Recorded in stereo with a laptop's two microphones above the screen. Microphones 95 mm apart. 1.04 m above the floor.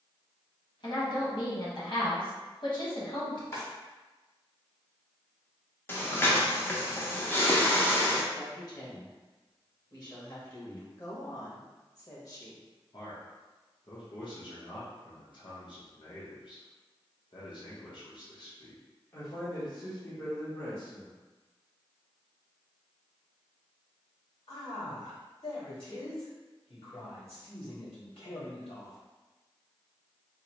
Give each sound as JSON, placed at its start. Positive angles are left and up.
{"t": 0.8, "sound": "a woman speaking", "side_deg": 60, "distance_m": 1.3}
{"t": 3.5, "sound": "a drawer", "side_deg": 35, "distance_m": 1.6}
{"t": 5.9, "sound": "breathing", "side_deg": 25, "distance_m": 0.6}
{"t": 8.3, "sound": "a woman speaking", "side_deg": 40, "distance_m": 1.6}
{"t": 11.0, "sound": "a woman speaking", "side_deg": 35, "distance_m": 1.3}
{"t": 12.9, "sound": "a man speaking", "side_deg": 55, "distance_m": 0.8}
{"t": 19.1, "sound": "a man speaking", "side_deg": 45, "distance_m": 1.2}
{"t": 24.5, "sound": "a man speaking", "side_deg": 75, "distance_m": 1.9}